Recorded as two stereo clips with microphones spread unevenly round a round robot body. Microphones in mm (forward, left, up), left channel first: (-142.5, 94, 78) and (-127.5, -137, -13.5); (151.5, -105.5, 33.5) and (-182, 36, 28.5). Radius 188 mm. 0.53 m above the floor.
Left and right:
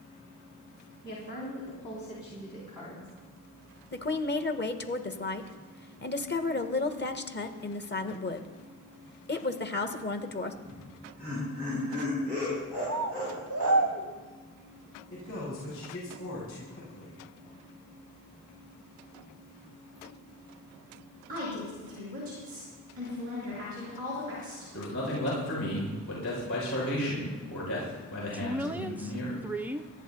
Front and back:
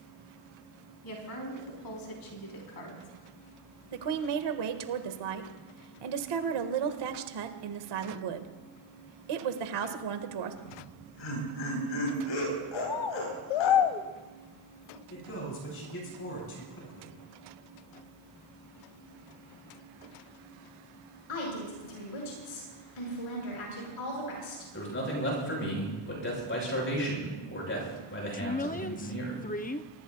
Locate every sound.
1.0 s a woman speaking: 30° left, 4 m; by 3.1 s 5° right, 4 m
3.9 s a woman speaking: 145° left, 1.8 m
10.6 s laughter: 5° right, 8 m
12.8 s a bird: 40° right, 1.0 m
15.1 s a man speaking: 35° left, 6.5 m
21.3 s a woman speaking: 25° right, 6 m
24.7 s a man speaking: 35° left, 6.5 m
28.3 s a woman speaking: 70° right, 0.7 m